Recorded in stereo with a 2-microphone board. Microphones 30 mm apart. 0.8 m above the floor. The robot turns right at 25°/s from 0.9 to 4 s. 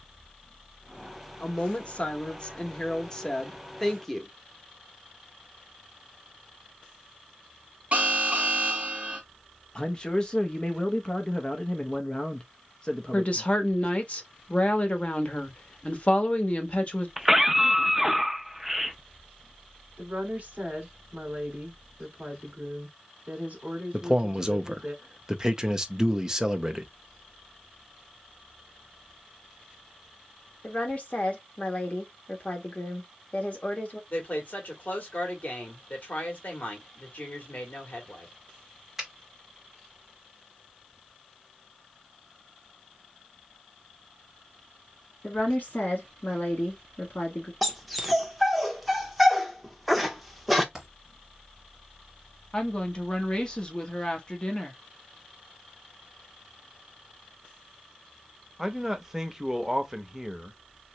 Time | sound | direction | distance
1.4 | a woman speaking | 110° left | 0.8 m
7.9 | an alarm | 45° right (ahead or behind) | 1.3 m
9.8 | a man speaking | 25° left (ahead or behind) | 0.7 m
13.1 | a woman speaking | 40° left (ahead or behind) | 0.8 m
17.2 | a scream | 10° right (ahead or behind) | 0.5 m
20.0 | a woman speaking | 40° right (ahead or behind) | 1.8 m
23.9 | a man speaking | 20° right (ahead or behind) | 0.5 m
30.6 | a woman speaking | 50° left (ahead or behind) | 1.4 m
34.1 | a woman speaking | 60° left (ahead or behind) | 1.6 m
39.0 | a finger snap | 5° right (ahead or behind) | 1.9 m
45.2 | a woman speaking | 60° left (ahead or behind) | 1.7 m
47.6 | a dog barking | 5° left (ahead or behind) | 0.7 m
50.8 | a dropped coin | 5° right (ahead or behind) | 2 m
52.5 | a woman speaking | 25° left (ahead or behind) | 0.9 m
58.6 | a man speaking | 15° right (ahead or behind) | 0.8 m